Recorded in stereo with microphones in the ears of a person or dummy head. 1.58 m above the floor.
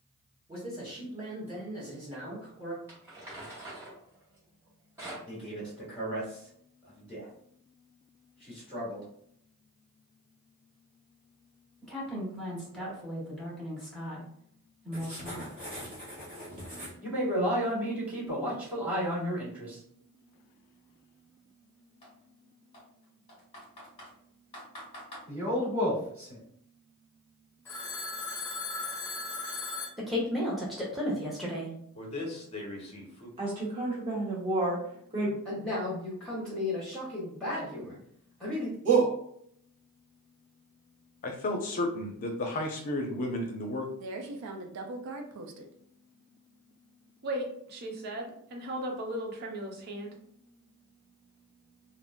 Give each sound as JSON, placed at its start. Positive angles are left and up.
{"t": 0.5, "sound": "a man speaking", "side_deg": -20, "distance_m": 1.5}
{"t": 2.9, "sound": "crumpling", "side_deg": -15, "distance_m": 1.3}
{"t": 5.3, "sound": "a man speaking", "side_deg": -5, "distance_m": 1.8}
{"t": 11.8, "sound": "a woman speaking", "side_deg": 5, "distance_m": 1.9}
{"t": 14.9, "sound": "writing", "side_deg": -30, "distance_m": 1.2}
{"t": 17.0, "sound": "a man speaking", "side_deg": -10, "distance_m": 1.7}
{"t": 22.0, "sound": "typing on a keyboard", "side_deg": 30, "distance_m": 1.7}
{"t": 25.3, "sound": "a man speaking", "side_deg": -10, "distance_m": 1.9}
{"t": 27.6, "sound": "a phone ringing", "side_deg": 15, "distance_m": 0.6}
{"t": 30.0, "sound": "a woman speaking", "side_deg": 0, "distance_m": 0.8}
{"t": 31.9, "sound": "a man speaking", "side_deg": 30, "distance_m": 1.0}
{"t": 33.4, "sound": "a woman speaking", "side_deg": -25, "distance_m": 1.1}
{"t": 35.5, "sound": "a man speaking", "side_deg": 5, "distance_m": 0.8}
{"t": 38.9, "sound": "a shout", "side_deg": -40, "distance_m": 1.0}
{"t": 41.2, "sound": "a man speaking", "side_deg": 35, "distance_m": 0.5}
{"t": 44.0, "sound": "a woman speaking", "side_deg": -70, "distance_m": 0.6}
{"t": 47.2, "sound": "a woman speaking", "side_deg": -55, "distance_m": 0.8}